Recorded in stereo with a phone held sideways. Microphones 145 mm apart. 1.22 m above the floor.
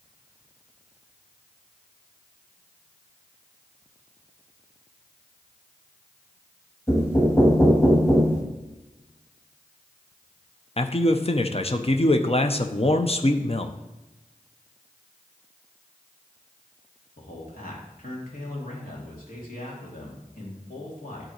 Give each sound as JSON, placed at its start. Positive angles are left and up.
{"t": 6.9, "sound": "knocking", "side_deg": 20, "distance_m": 1.4}
{"t": 10.8, "sound": "a man speaking", "side_deg": 45, "distance_m": 0.6}
{"t": 17.2, "sound": "a man speaking", "side_deg": 70, "distance_m": 2.5}